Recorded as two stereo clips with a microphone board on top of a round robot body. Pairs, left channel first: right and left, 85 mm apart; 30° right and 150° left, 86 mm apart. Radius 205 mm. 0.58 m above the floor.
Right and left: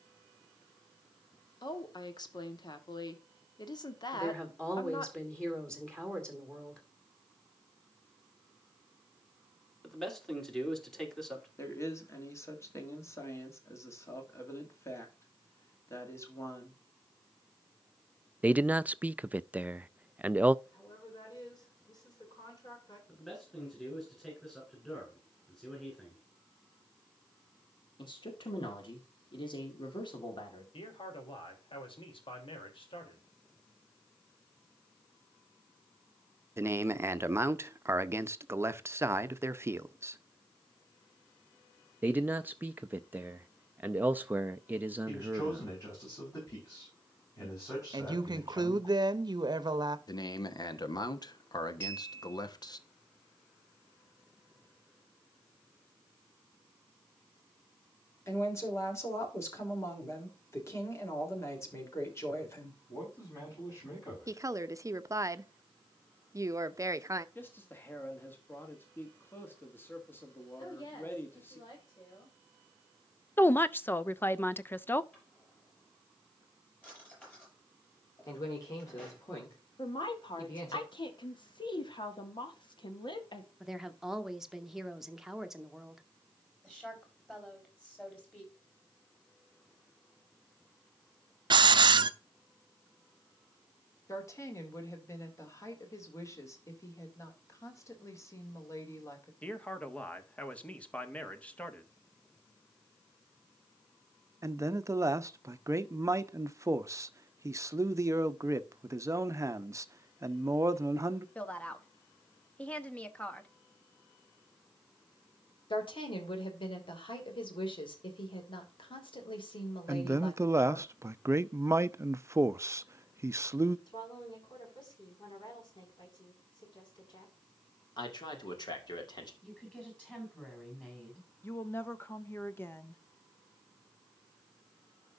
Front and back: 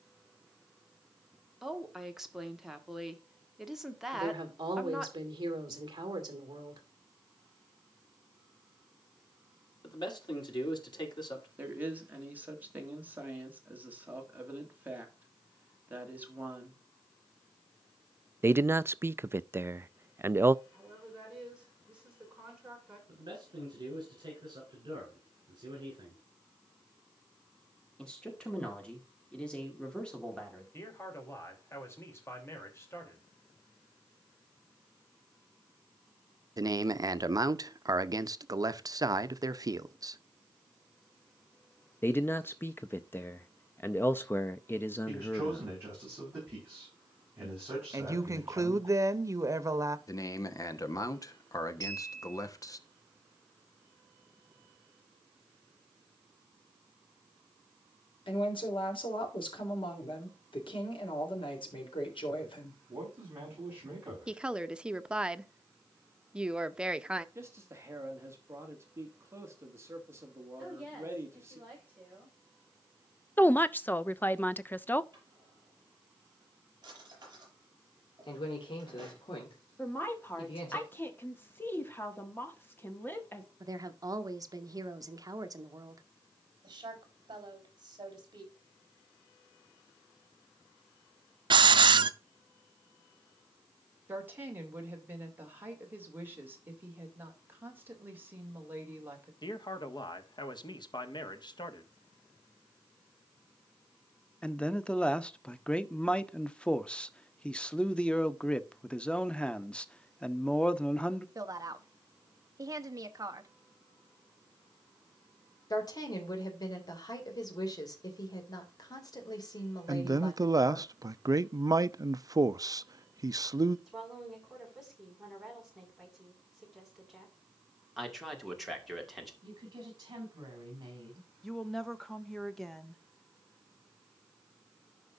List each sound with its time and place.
1.6 s a woman speaking: 125° right, 1.4 m
4.1 s a woman speaking: 170° right, 2 m
9.8 s a man speaking: 5° right, 3 m
11.6 s a woman speaking: 145° right, 2 m
18.4 s a man speaking: 140° left, 0.6 m
20.6 s a woman speaking: 135° right, 6.5 m
23.1 s a man speaking: 175° right, 5 m
28.0 s a man speaking: 110° right, 2 m
30.7 s a man speaking: 90° right, 3 m
36.6 s a man speaking: 135° left, 0.9 m
42.0 s a man speaking: 25° left, 0.7 m
45.1 s a man speaking: 145° right, 5 m
47.9 s a woman speaking: 105° left, 1.0 m
50.1 s a man speaking: 70° right, 1.2 m
51.8 s a clink: 160° right, 7.5 m
58.3 s a woman speaking: 35° right, 3 m
62.9 s a man speaking: 140° right, 7 m
64.3 s a woman speaking: 75° left, 0.9 m
67.3 s a man speaking: 155° right, 1.9 m
70.6 s a woman speaking: 140° right, 4.5 m
73.4 s a woman speaking: 65° right, 0.7 m
75.1 s a drawer: 165° right, 7 m
78.3 s a man speaking: 40° right, 2.5 m
79.8 s a woman speaking: 95° right, 1.9 m
83.6 s a woman speaking: 170° left, 1.3 m
86.6 s a woman speaking: 170° right, 4 m
91.5 s a hiss: 120° left, 0.6 m
94.1 s a woman speaking: 145° right, 2.5 m
99.4 s a man speaking: 20° right, 1.6 m
104.4 s a man speaking: 45° left, 0.9 m
111.3 s a woman speaking: 165° right, 1.2 m
115.7 s a woman speaking: 70° right, 2.5 m
119.9 s a man speaking: 130° left, 0.7 m
123.9 s a woman speaking: 125° right, 5.5 m
128.0 s a man speaking: 120° right, 2 m
129.4 s a woman speaking: 170° right, 6.5 m
131.4 s a woman speaking: 110° right, 1.1 m